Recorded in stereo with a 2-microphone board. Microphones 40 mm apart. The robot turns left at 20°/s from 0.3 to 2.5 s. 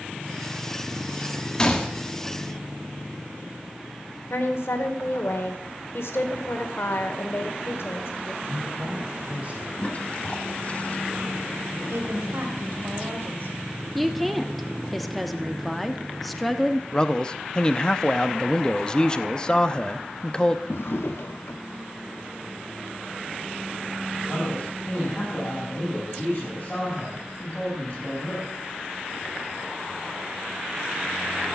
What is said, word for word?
Turning suddenly away, he stood before the fire and made a pretense of looking at the You can tap my elbows. You can't, his cousin replied, struggling. Ruggles, hanging halfway out of the window as usual, saw her and called, Ruggles, hanging halfway out of the window as usual, saw her and called him to go look.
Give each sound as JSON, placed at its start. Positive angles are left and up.
{"t": 1.6, "sound": "a gunshot", "side_deg": 20, "distance_m": 1.3}
{"t": 4.3, "sound": "a woman speaking", "side_deg": 75, "distance_m": 1.9}
{"t": 8.4, "sound": "a man speaking", "side_deg": -40, "distance_m": 4.5}
{"t": 9.8, "sound": "a toilet flushing", "side_deg": 35, "distance_m": 0.9}
{"t": 11.9, "sound": "a woman speaking", "side_deg": -65, "distance_m": 3.5}
{"t": 13.9, "sound": "a woman speaking", "side_deg": 5, "distance_m": 1.2}
{"t": 16.9, "sound": "a man speaking", "side_deg": 20, "distance_m": 0.7}
{"t": 20.7, "sound": "a drawer", "side_deg": 70, "distance_m": 0.6}
{"t": 24.3, "sound": "a man speaking", "side_deg": 25, "distance_m": 5.5}